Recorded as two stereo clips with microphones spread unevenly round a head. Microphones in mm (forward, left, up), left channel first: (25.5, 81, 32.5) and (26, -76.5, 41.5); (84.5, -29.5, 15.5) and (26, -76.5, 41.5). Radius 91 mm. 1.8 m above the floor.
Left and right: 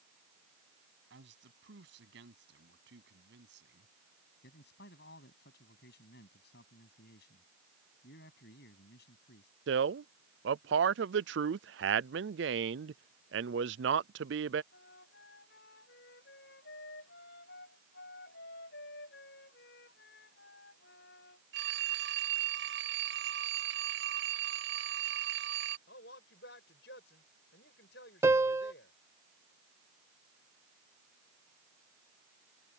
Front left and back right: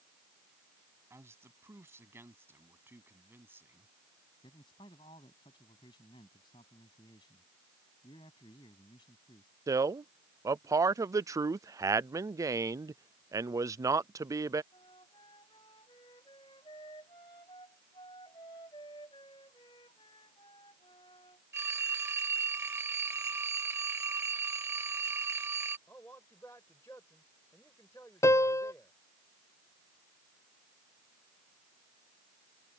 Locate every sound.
1.1 s a man speaking: 90° right; by 4.0 s 85° right
4.4 s a man speaking: 80° left
9.7 s a man speaking: 105° right
14.7 s a flute: 85° left
21.5 s a phone ringing: 95° right
25.9 s a man speaking: 115° left
28.2 s a piano: 20° right